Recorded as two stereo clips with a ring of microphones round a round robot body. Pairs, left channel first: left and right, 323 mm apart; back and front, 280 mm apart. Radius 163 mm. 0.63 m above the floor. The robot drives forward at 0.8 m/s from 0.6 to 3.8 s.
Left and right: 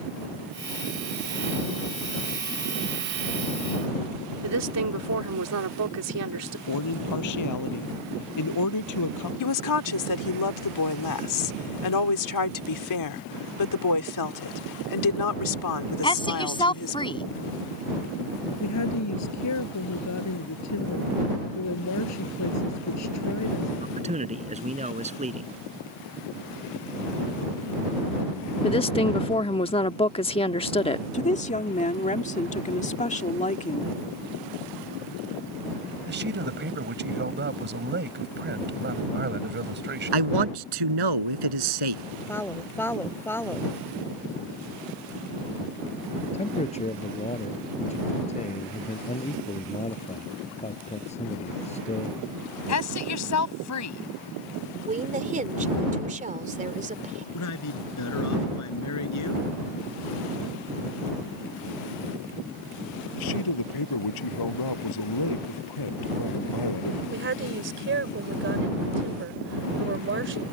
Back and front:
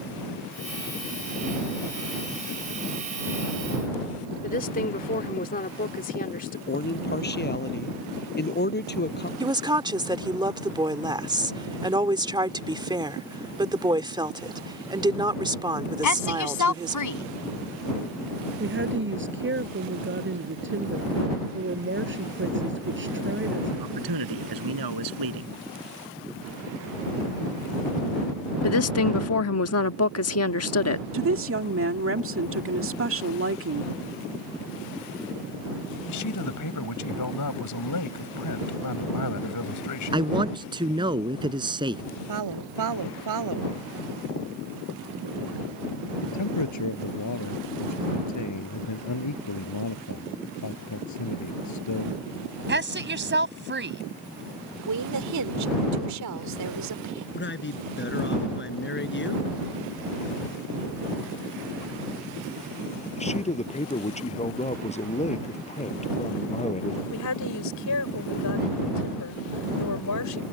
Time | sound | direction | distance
4.4 | a woman speaking | 120° right | ?
6.7 | a man speaking | 125° left | ?
9.4 | a woman speaking | 75° left | ?
16.0 | a woman speaking | 165° left | ?
18.6 | a woman speaking | 50° left | ?
23.8 | a man speaking | 20° right | ?
28.6 | a woman speaking | 160° left | ?
31.1 | a woman speaking | 25° left | ?
36.0 | a man speaking | 150° right | ?
40.1 | a man speaking | 75° right | ?
42.3 | a woman speaking | 5° left | ?
46.2 | a man speaking | 160° left | ?
52.7 | a woman speaking | 50° left | ?
54.8 | a woman speaking | 25° right | ?
57.3 | a man speaking | 130° left | ?
63.1 | a man speaking | 115° left | ?
67.1 | a woman speaking | 145° right | ?